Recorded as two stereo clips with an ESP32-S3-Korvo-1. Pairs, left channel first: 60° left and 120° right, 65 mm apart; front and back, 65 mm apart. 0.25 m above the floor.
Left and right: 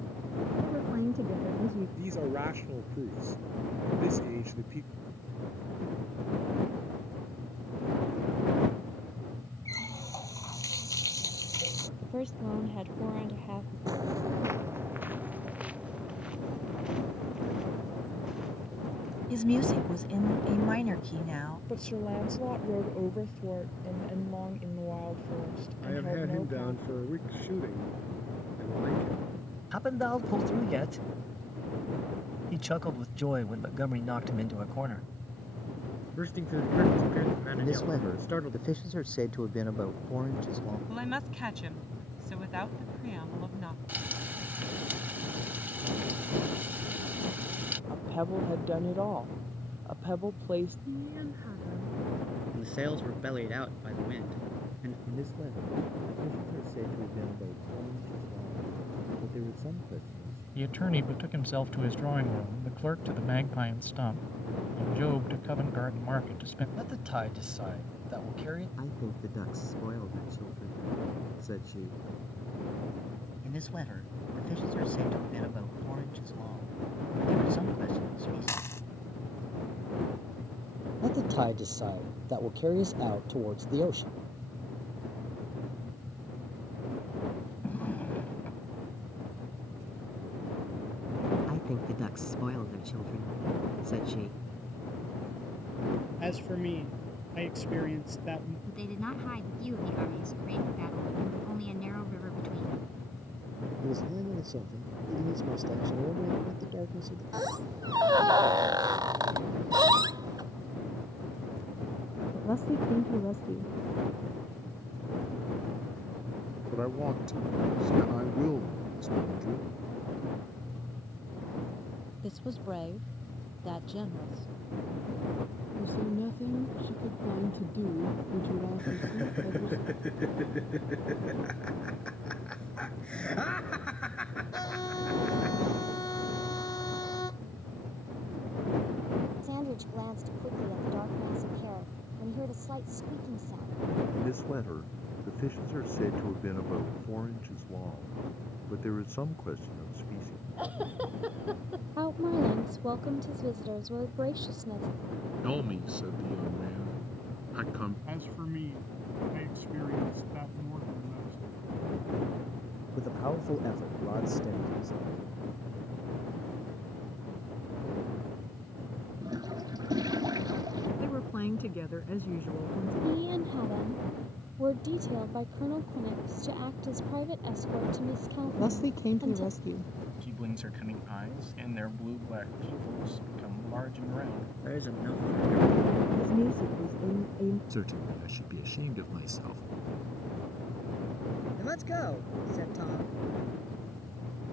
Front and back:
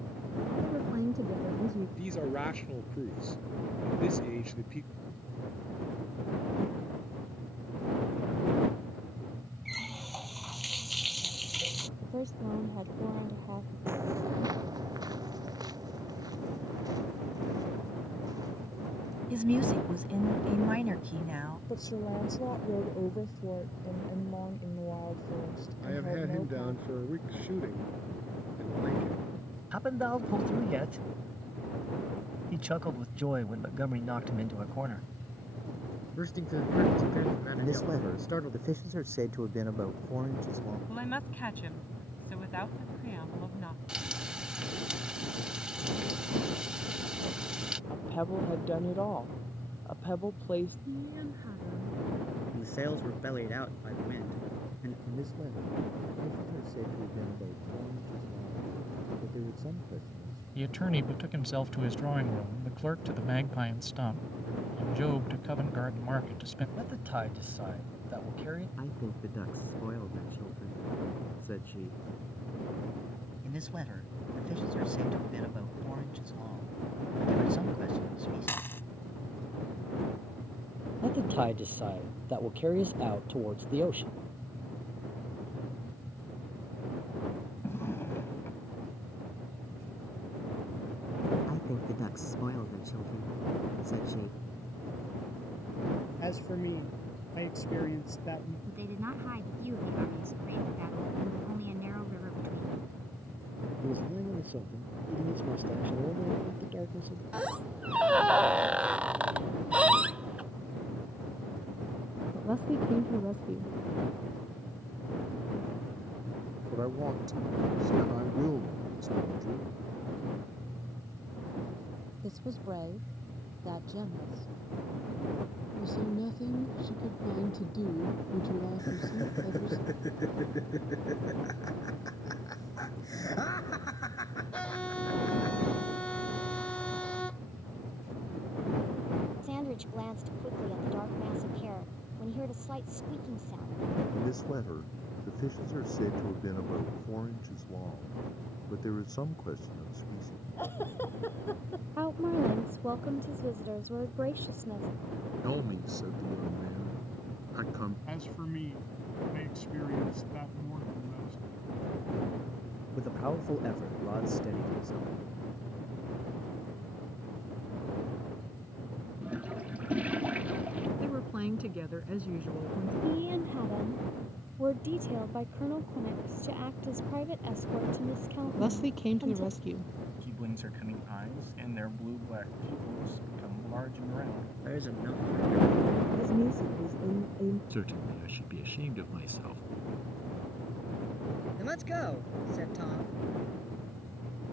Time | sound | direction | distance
0.6 | a woman speaking | 155° right | ?
2.0 | a man speaking | 75° right | ?
9.7 | a running tap | 90° left | ?
12.0 | a woman speaking | 160° left | ?
13.9 | footsteps | 125° right | ?
19.3 | a woman speaking | 125° left | ?
21.7 | a woman speaking | 15° right | ?
25.8 | a man speaking | 115° left | ?
29.7 | a man speaking | 155° left | ?
36.2 | a man speaking | 15° left | ?
37.6 | a man speaking | 130° left | ?
40.9 | a woman speaking | 45° right | ?
43.9 | frying | 115° right | ?
47.9 | a woman speaking | 60° right | ?
50.9 | a woman speaking | 160° right | ?
52.5 | a man speaking | 45° right | ?
55.1 | a man speaking | 165° right | ?
60.5 | a man speaking | 80° left | ?
66.8 | a man speaking | 175° right | ?
68.8 | a man speaking | 55° left | ?
73.4 | a man speaking | 115° left | ?
78.5 | dishes clattering | 40° left | ?
81.0 | a man speaking | 115° right | ?
87.6 | a drawer | 15° left | ?
91.5 | a man speaking | 20° right | ?
96.2 | a man speaking | 30° right | ?
98.7 | a woman speaking | 135° left | ?
103.8 | a man speaking | 115° right | ?
107.3 | a squeak | 110° right | ?
112.3 | a woman speaking | 110° left | ?
116.7 | a man speaking | 160° left | ?
122.2 | a woman speaking | 155° left | ?
125.8 | a woman speaking | straight ahead | ?
128.8 | laughter | 10° right | ?
134.5 | a violin | 75° left | ?
139.4 | a woman speaking | 100° right | ?
144.1 | a man speaking | 5° left | ?
150.6 | a giggle | 55° right | ?
152.0 | a woman speaking | 125° right | ?
155.4 | a man speaking | 170° left | ?
158.1 | a man speaking | 70° right | ?
163.0 | a man speaking | 80° left | ?
169.2 | a toilet flushing | 110° right | ?
171.0 | a woman speaking | 115° left | ?
173.0 | a woman speaking | 125° right | ?
178.5 | a woman speaking | 90° left | ?
180.2 | a man speaking | 175° left | ?
184.6 | a man speaking | 120° left | ?
186.2 | a woman speaking | 130° left | ?
187.7 | a man speaking | 125° right | ?
191.6 | a man speaking | 90° left | ?